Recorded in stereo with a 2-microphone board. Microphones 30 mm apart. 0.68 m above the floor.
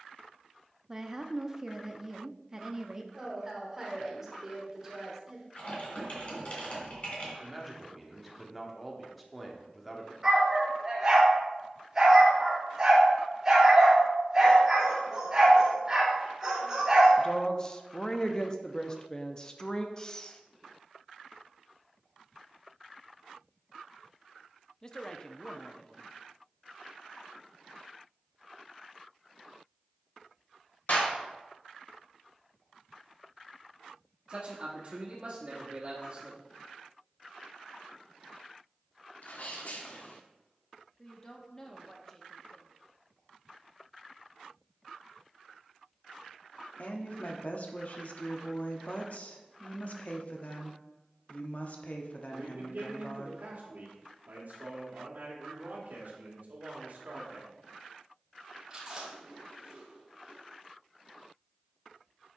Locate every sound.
0.9 s a woman speaking: 15° right (ahead or behind), 0.7 m
3.1 s a woman speaking: 10° right (ahead or behind), 2.5 m
5.6 s typing on a keyboard: 50° left (ahead or behind), 2.5 m
7.4 s a man speaking: 5° left (ahead or behind), 1.3 m
10.2 s a dog barking: 15° right (ahead or behind), 3.5 m
17.2 s a woman speaking: 25° left (ahead or behind), 0.6 m
20.0 s breathing: 20° left (ahead or behind), 0.6 m
24.8 s a man speaking: 20° left (ahead or behind), 0.6 m
30.9 s a clap: 70° left (ahead or behind), 2.5 m
34.3 s a man speaking: 40° right (ahead or behind), 1.4 m
39.2 s a sneeze: 60° left (ahead or behind), 1.4 m
41.0 s a woman speaking: 20° left (ahead or behind), 0.9 m
46.8 s a woman speaking: 55° left (ahead or behind), 0.9 m
52.3 s a man speaking: 70° right (ahead or behind), 1.6 m
58.7 s chewing: 20° right (ahead or behind), 4 m